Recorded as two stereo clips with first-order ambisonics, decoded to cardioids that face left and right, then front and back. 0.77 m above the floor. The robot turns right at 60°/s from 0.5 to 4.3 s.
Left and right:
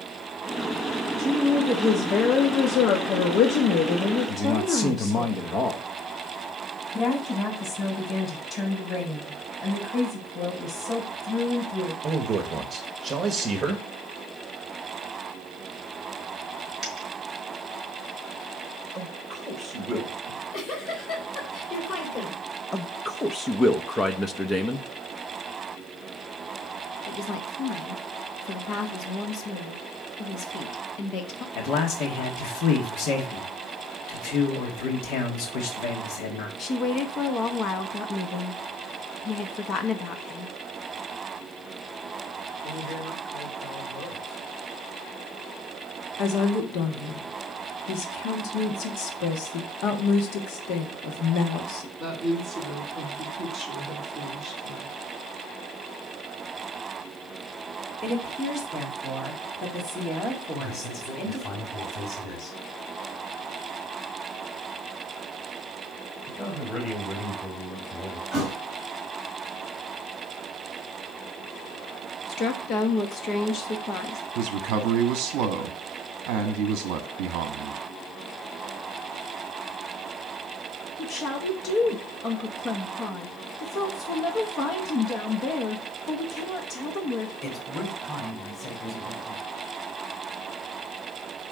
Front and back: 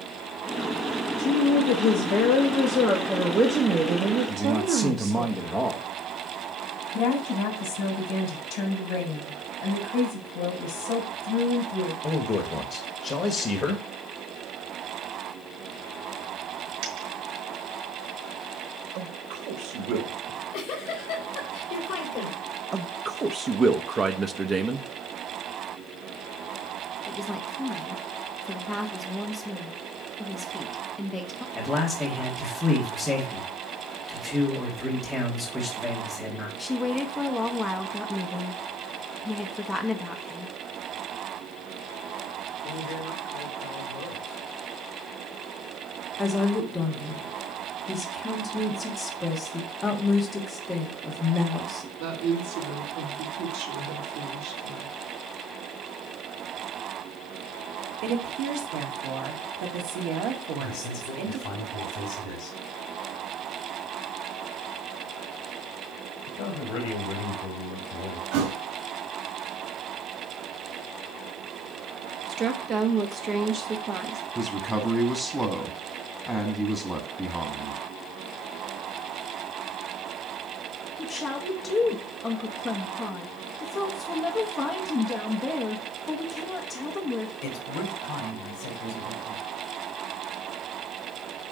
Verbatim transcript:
Do you know that his very reserve had originated in the towns? I do not seem to mind it at all. But after that, the snow began to turn to rain, and the crazy coil was soaked through and through. I will go at once. Shall I see her? Of course you will. You're quite good. Of course you will, cried Mister Damon. It was like flying, for the path was warm smooth for his feet and baked hot. At last they had to flee for safety. Two or three towns which the Vegas had not. She waited for a long while without moving. He had forgotten about him. As I looked on him, his countenance expressed the utmost extent of malice. That incident of the picture had finished him. It appears, therefore, that the Sierra Forest is the defined face of this. I'm really waiting for you. Struck dumb with strange surprise. His recovery was slow, and he was left behind. What shall we do? Uncle Clem cried. The folks will never find him down there, for we cannot tell them where. It's worth trying, said Roosevelt.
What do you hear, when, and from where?
1.2 s a woman speaking: 30° right, 1.0 m; by 5.3 s 155° left, 1.0 m
4.3 s a man speaking: 105° left, 1.0 m
6.9 s a woman speaking: 20° left, 4 m
12.0 s a man speaking: 45° right, 1.1 m
16.8 s a dropped coin: 170° right, 3 m
18.9 s a man speaking: 175° left, 2 m
20.3 s a giggle: 35° left, 3.5 m
22.7 s a man speaking: 150° left, 0.5 m
27.1 s a woman speaking: 85° left, 1.2 m
31.6 s a man speaking: 85° left, 1.7 m
36.6 s a woman speaking: 70° left, 0.9 m
42.6 s a man speaking: 35° left, 3.5 m
46.2 s a woman speaking: 80° left, 1.6 m
52.0 s a woman speaking: 175° left, 3 m
58.0 s a woman speaking: 170° left, 1.7 m
60.6 s a man speaking: 40° left, 5 m
66.3 s a man speaking: 5° left, 3 m
68.3 s a thud: 175° right, 1.9 m
72.3 s a woman speaking: 130° left, 1.2 m
74.3 s a man speaking: 100° right, 1.0 m
81.0 s a woman speaking: 65° left, 1.1 m
87.4 s a man speaking: 15° left, 2.5 m